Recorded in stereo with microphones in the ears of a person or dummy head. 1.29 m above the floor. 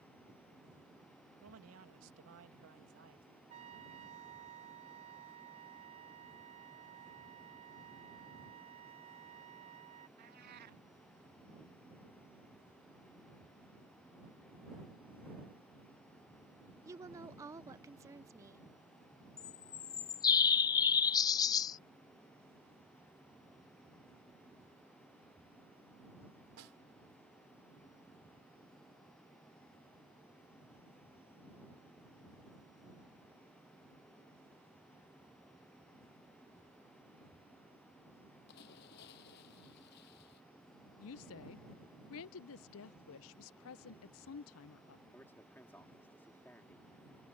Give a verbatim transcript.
Romanianus divine her anxiety. You will know all what concerns me. You say, granted this death wish was present at some time or other. Over to the prince office to see Sandy.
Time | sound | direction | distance
1.4 | a man speaking | 80° right | ?
3.5 | a trumpet | 40° right (ahead or behind) | ?
10.2 | a cat meowing | 50° right (ahead or behind) | ?
16.9 | a woman speaking | 15° right (ahead or behind) | ?
19.4 | a bird | 20° left (ahead or behind) | ?
26.6 | a snare drum | 75° right (ahead or behind) | ?
38.5 | a splash | 60° left (ahead or behind) | ?
41.0 | a woman speaking | 70° left (ahead or behind) | ?
45.1 | a man speaking | 10° left (ahead or behind) | ?